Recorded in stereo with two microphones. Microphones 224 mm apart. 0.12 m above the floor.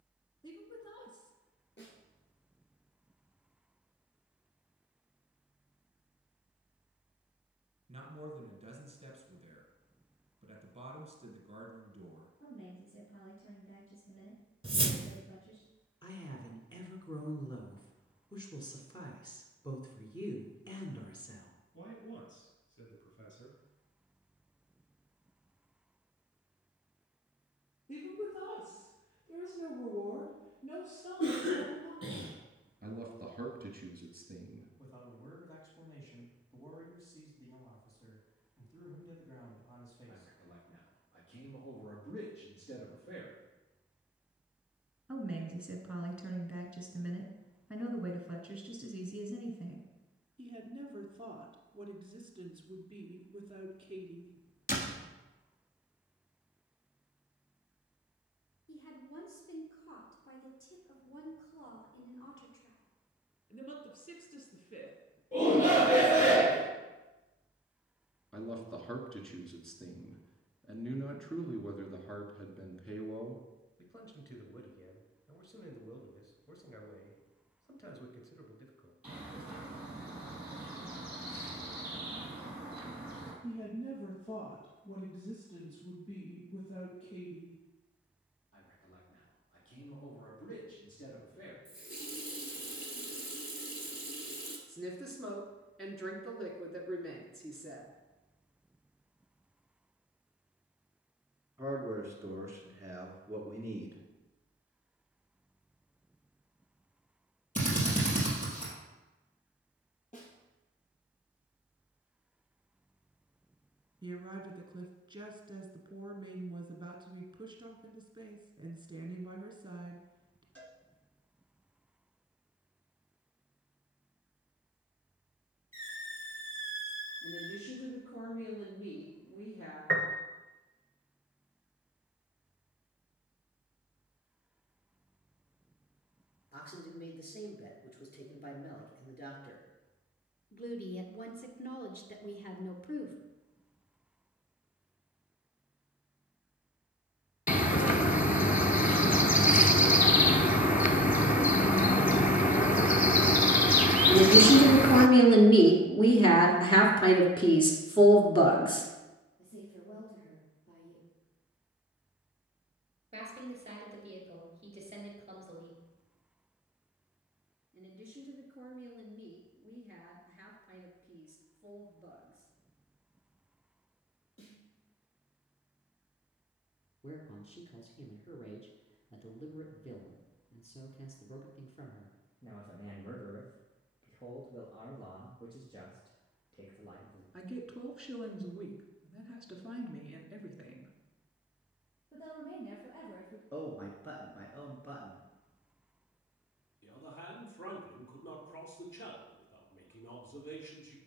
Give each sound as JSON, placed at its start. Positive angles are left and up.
{"t": 0.4, "sound": "a woman speaking", "side_deg": 20, "distance_m": 1.5}
{"t": 1.8, "sound": "a snare drum", "side_deg": 50, "distance_m": 2.5}
{"t": 7.9, "sound": "a man speaking", "side_deg": -25, "distance_m": 1.4}
{"t": 12.4, "sound": "a woman speaking", "side_deg": 60, "distance_m": 3.5}
{"t": 14.6, "sound": "a whoosh", "side_deg": -25, "distance_m": 0.7}
{"t": 16.0, "sound": "a woman speaking", "side_deg": 20, "distance_m": 1.3}
{"t": 21.7, "sound": "a man speaking", "side_deg": 55, "distance_m": 3.0}
{"t": 27.9, "sound": "a woman speaking", "side_deg": 30, "distance_m": 2.5}
{"t": 31.2, "sound": "a cough", "side_deg": 60, "distance_m": 4.0}
{"t": 32.8, "sound": "a man speaking", "side_deg": -40, "distance_m": 1.6}
{"t": 34.8, "sound": "a man speaking", "side_deg": 15, "distance_m": 3.5}
{"t": 40.1, "sound": "a man speaking", "side_deg": 55, "distance_m": 3.5}
{"t": 45.1, "sound": "a woman speaking", "side_deg": -5, "distance_m": 1.4}
{"t": 50.4, "sound": "a woman speaking", "side_deg": -25, "distance_m": 1.2}
{"t": 54.7, "sound": "a door slam", "side_deg": 40, "distance_m": 1.2}
{"t": 58.7, "sound": "a woman speaking", "side_deg": 60, "distance_m": 2.5}
{"t": 63.5, "sound": "a woman speaking", "side_deg": 35, "distance_m": 1.9}
{"t": 65.3, "sound": "a shout", "side_deg": 35, "distance_m": 2.0}
{"t": 68.3, "sound": "a man speaking", "side_deg": 0, "distance_m": 1.3}
{"t": 73.8, "sound": "a man speaking", "side_deg": 15, "distance_m": 1.5}
{"t": 79.0, "sound": "a bird", "side_deg": -5, "distance_m": 3.5}
{"t": 83.4, "sound": "a woman speaking", "side_deg": 25, "distance_m": 3.0}
{"t": 88.5, "sound": "a man speaking", "side_deg": 70, "distance_m": 4.0}
{"t": 91.7, "sound": "a running tap", "side_deg": -45, "distance_m": 1.5}
{"t": 94.7, "sound": "a woman speaking", "side_deg": 0, "distance_m": 1.7}
{"t": 101.6, "sound": "a man speaking", "side_deg": -10, "distance_m": 1.6}
{"t": 107.5, "sound": "a drill", "side_deg": 35, "distance_m": 3.0}
{"t": 110.1, "sound": "a snare drum", "side_deg": 35, "distance_m": 2.0}
{"t": 114.0, "sound": "a woman speaking", "side_deg": -20, "distance_m": 1.2}
{"t": 120.5, "sound": "a cowbell", "side_deg": 10, "distance_m": 1.5}
{"t": 125.7, "sound": "a squeak", "side_deg": 65, "distance_m": 2.0}
{"t": 127.2, "sound": "a woman speaking", "side_deg": 65, "distance_m": 3.5}
{"t": 129.9, "sound": "a piano", "side_deg": -50, "distance_m": 0.8}
{"t": 136.5, "sound": "a man speaking", "side_deg": 40, "distance_m": 2.5}
{"t": 140.5, "sound": "a woman speaking", "side_deg": 40, "distance_m": 1.4}
{"t": 147.5, "sound": "a bird", "side_deg": 35, "distance_m": 0.5}
{"t": 154.1, "sound": "a woman speaking", "side_deg": 20, "distance_m": 1.5}
{"t": 159.4, "sound": "a woman speaking", "side_deg": 60, "distance_m": 3.0}
{"t": 163.1, "sound": "a woman speaking", "side_deg": -30, "distance_m": 2.0}
{"t": 167.7, "sound": "a woman speaking", "side_deg": -5, "distance_m": 2.0}
{"t": 174.4, "sound": "a snare drum", "side_deg": 60, "distance_m": 4.0}
{"t": 177.0, "sound": "a man speaking", "side_deg": 25, "distance_m": 1.2}
{"t": 182.4, "sound": "a man speaking", "side_deg": 20, "distance_m": 1.7}
{"t": 187.3, "sound": "a woman speaking", "side_deg": -5, "distance_m": 1.4}
{"t": 192.1, "sound": "a woman speaking", "side_deg": 10, "distance_m": 2.0}
{"t": 193.5, "sound": "a man speaking", "side_deg": 10, "distance_m": 1.4}
{"t": 196.8, "sound": "a man speaking", "side_deg": 55, "distance_m": 2.0}